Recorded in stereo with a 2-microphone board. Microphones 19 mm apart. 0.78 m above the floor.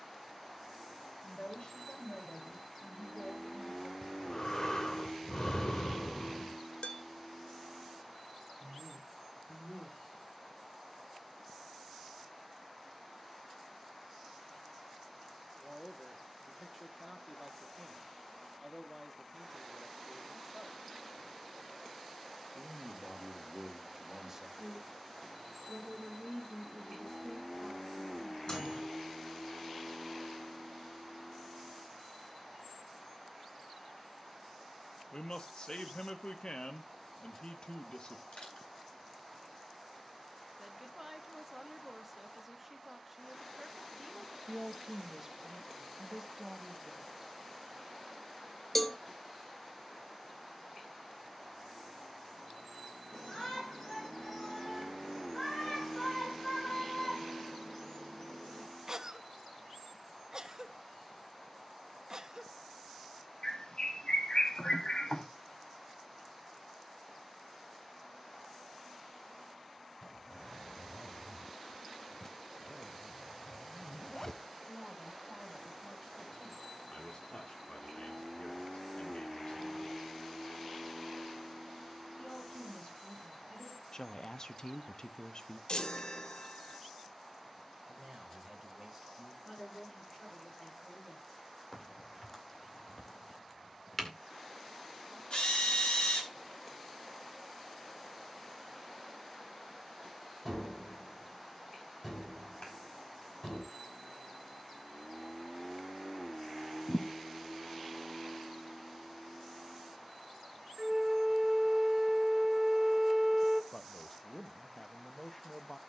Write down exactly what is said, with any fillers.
Ndawishiza mnadawi Moreover, the picture cannot be like the painting, otherwise the painting would have killed himself. Only body of gold to one side. Whatever reason for the distinct parts of each. We must save him if we can, and he too disappeared. Said goodbye to us on her doorstep as if she thought she was a perfect demon. The Altoon was right, and this daughter dead. Lava finally touched the chief. I was touched by the man's appearance and gave him some money. The Altoon was frightened, and his... Shall I ascertain particulars for you? Now we had to waste a few... Mother won't have trouble with that girl yet. But most women have an emotional bond.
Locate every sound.
1.2 s a woman speaking: 50° left (ahead or behind), 3 m
4.0 s breathing: 35° left (ahead or behind), 1.1 m
6.8 s dishes clattering: 70° left (ahead or behind), 0.9 m
8.6 s a man speaking: 35° left (ahead or behind), 2 m
15.6 s a man speaking: 5° right (ahead or behind), 1.1 m
22.6 s a man speaking: 30° right (ahead or behind), 1.4 m
24.6 s a woman speaking: 35° left (ahead or behind), 9 m
28.5 s a microwave: 45° left (ahead or behind), 6.5 m
35.1 s a man speaking: 50° left (ahead or behind), 1.0 m
38.3 s crushing: 80° left, 5 m
40.6 s a woman speaking: 15° right (ahead or behind), 1.1 m
44.5 s a woman speaking: 30° right (ahead or behind), 1.1 m
48.8 s a cowbell: 10° left (ahead or behind), 0.7 m
53.1 s a shout: 35° left (ahead or behind), 2 m
58.9 s a cough: 35° right (ahead or behind), 0.9 m
63.4 s a bird: 45° left (ahead or behind), 0.9 m
70.0 s a zipper: 25° left (ahead or behind), 0.7 m
74.7 s a woman speaking: 20° left (ahead or behind), 5 m
76.9 s a man speaking: 70° left (ahead or behind), 1.6 m
82.2 s a woman speaking: 55° left (ahead or behind), 5.5 m
83.9 s a woman speaking: 35° left (ahead or behind), 0.6 m
85.7 s a chime: 50° left (ahead or behind), 0.8 m
87.9 s a man speaking: 20° right (ahead or behind), 2.5 m
89.4 s a woman speaking: 40° left (ahead or behind), 3 m
91.7 s a crack: 15° left (ahead or behind), 2 m
95.3 s a drill: 55° left (ahead or behind), 3 m
100.5 s tapping: 10° left (ahead or behind), 4 m
102.6 s a clap: 55° left (ahead or behind), 4.5 m
106.9 s a thud: 75° left (ahead or behind), 0.6 m
110.8 s a flute: 25° right (ahead or behind), 0.9 m
113.7 s a man speaking: 5° left (ahead or behind), 0.6 m